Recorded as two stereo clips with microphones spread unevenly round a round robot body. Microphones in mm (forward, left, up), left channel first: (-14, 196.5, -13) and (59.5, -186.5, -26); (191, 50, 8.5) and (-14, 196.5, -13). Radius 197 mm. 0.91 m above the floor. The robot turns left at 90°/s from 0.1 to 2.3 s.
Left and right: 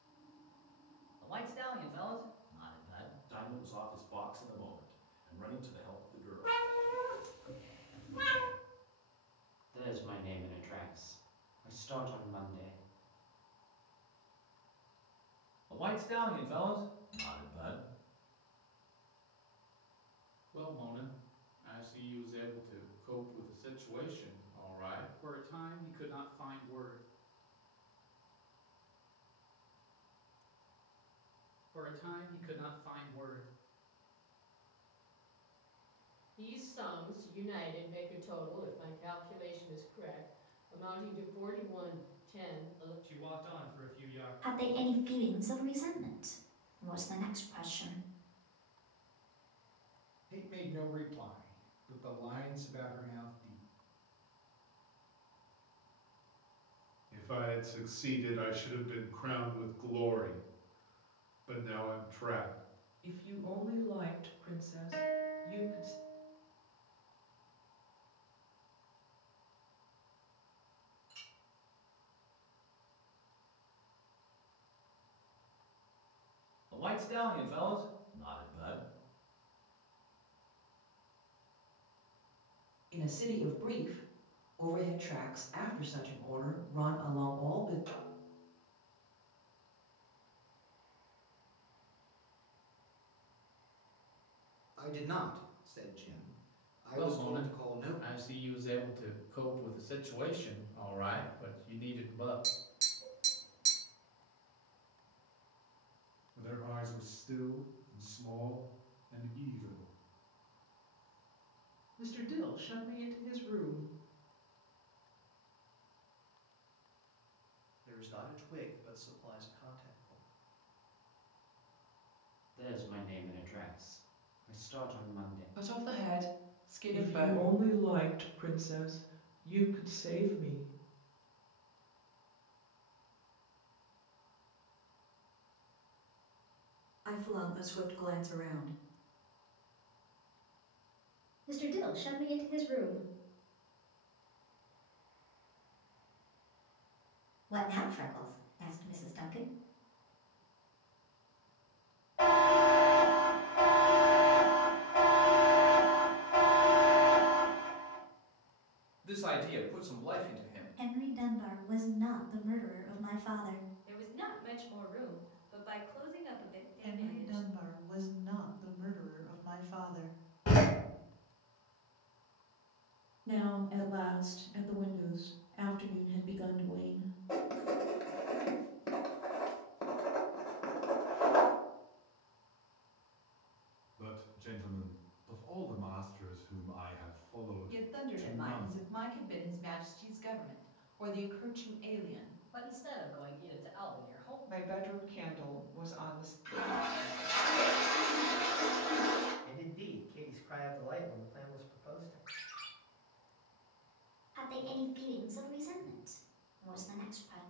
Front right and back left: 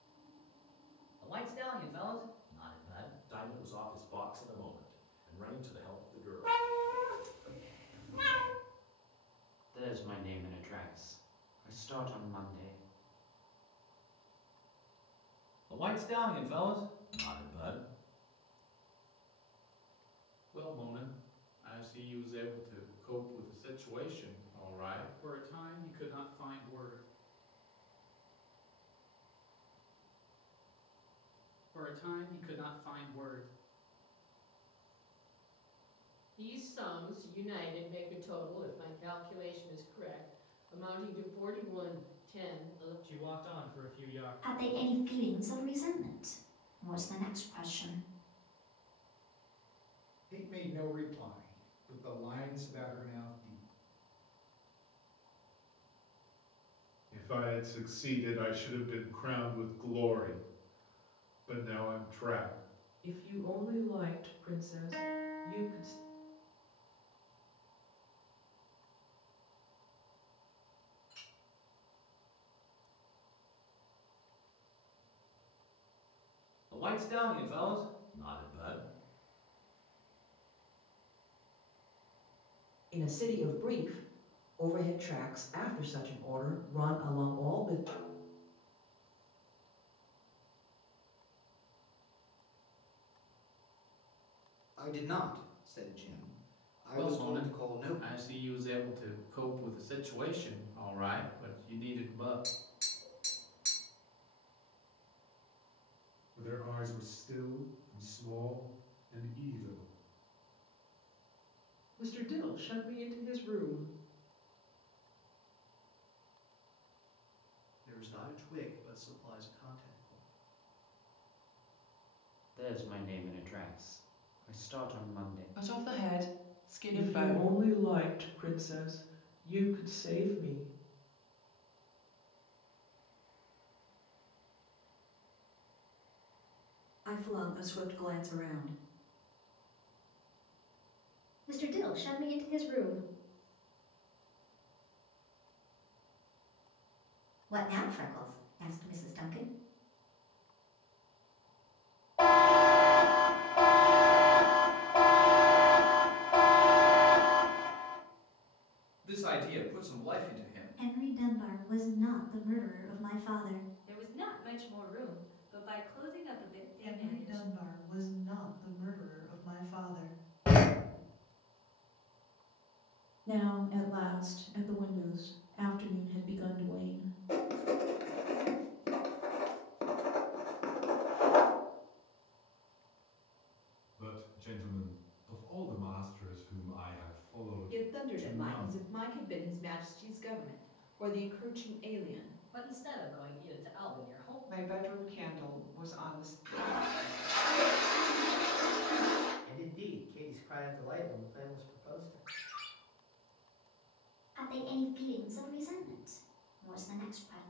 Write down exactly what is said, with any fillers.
A white stallion, fellas, nodded Bud. Diamond was off his box in a moment and running to the help of the girl. There's my name and address. I start on Monday. A white stallion, fellas, nodded Bud. Well, Mona, I see you was able to cope with the situation all right. For a time, you could not find words. For a time, he could not find words. These sums united make a total, if my calculation is correct, amounting to forty-one, ten, eleven. She walked on for a few yards. Had they any feelings of resentment? Was the next question. Kate made no reply, but the lines about her mouth deepened. If I had succeeded, I should have been crowned with glory. But now I'm trapped. If you only liked, Princess, you could... A white stallion, fellas, nodded Bud. In a city of brief, overhead tracks after such an order run along all with... I did not, said Jim. I well, was told Mona, to call no... I see you was able to cope with the situation all right, but you needed Bud. Their eyes were still and small and evil. Mister Diddle shut me into his room. There is not a twig but supplies a contact point. There's my name and address. I start on Monday. Cut off the head, skin and bone. If you only liked, Princess, you could save me. I flung a swift glance around. Mister Diddle shut me into his room. What now, Freckles? Asked Missus Duncan. This idea put some life into him. Henry Dunbar was not the murderer of my father. There was not much more room, but by closing up a bit, they Henry managed... Dunbar was not the murderer of my father. Now, at last, at the windows, afternoon had begun to wane. But, gentlemen, of all the masters whom I have followed... He had thundered at Mike none... as if Mike had been His Majesty's government, or the encroaching alien. But instead of going into Albin, your home... My bedroom candle was on the... And indeed, Katie's cry of delight when the plan was proposed to her. Had they any feelings of resentment? Was the next question.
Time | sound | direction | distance
1.2 | a man speaking | 35° right | 1.8 m
3.3 | a man speaking | 140° right | 1.4 m
6.4 | a cat meowing | 155° left | 0.7 m
9.7 | a woman speaking | 105° right | 1.1 m
15.7 | a man speaking | 15° left | 0.8 m
17.1 | a clink | 35° left | 0.6 m
20.5 | a man speaking | 60° right | 1.0 m
25.2 | a man speaking | 125° right | 1.8 m
31.7 | a man speaking | 40° right | 0.8 m
36.4 | a woman speaking | 170° left | 1.5 m
43.0 | a man speaking | 140° right | 1.6 m
44.4 | a woman speaking | 85° right | 1.1 m
50.3 | a man speaking | 125° right | 0.9 m
57.1 | a man speaking | 130° right | 1.1 m
63.0 | a woman speaking | 130° right | 1.7 m
64.9 | a guitar | 135° left | 0.7 m
71.1 | a clink | 110° right | 1.3 m
76.7 | a man speaking | 30° right | 1.1 m
82.9 | a woman speaking | 135° right | 1.6 m
87.9 | a snare drum | 130° right | 1.2 m
94.8 | a man speaking | 55° right | 0.7 m
97.0 | a man speaking | 165° left | 0.5 m
102.4 | tapping | 125° right | 1.0 m
106.3 | a man speaking | 150° right | 1.0 m
112.0 | a woman speaking | 150° right | 0.7 m
117.8 | a man speaking | 55° right | 1.0 m
122.6 | a woman speaking | 55° left | 0.7 m
125.6 | a woman speaking | 30° right | 0.6 m
126.9 | a woman speaking | 145° right | 0.6 m
137.1 | a woman speaking | 85° right | 1.2 m
141.5 | a woman speaking | 100° right | 1.2 m
147.5 | a woman speaking | 160° left | 0.9 m
152.2 | a buzzer | 40° left | 0.6 m
159.0 | a man speaking | 165° right | 1.0 m
160.8 | a woman speaking | 85° right | 1.0 m
163.9 | a woman speaking | 75° right | 1.2 m
166.8 | a woman speaking | 80° right | 0.8 m
170.5 | a door slam | 50° left | 0.6 m
173.3 | a woman speaking | 150° right | 0.9 m
177.3 | writing | 25° left | 0.6 m
184.0 | a man speaking | 120° right | 1.7 m
187.7 | a woman speaking | 65° right | 1.3 m
192.5 | a man speaking | 175° right | 1.1 m
194.5 | a woman speaking | 165° right | 1.0 m
196.4 | a toilet flushing | 160° left | 1.0 m
199.4 | a man speaking | 175° right | 1.0 m
202.3 | a ringtone | straight behind | 1.1 m
204.3 | a woman speaking | 105° right | 1.3 m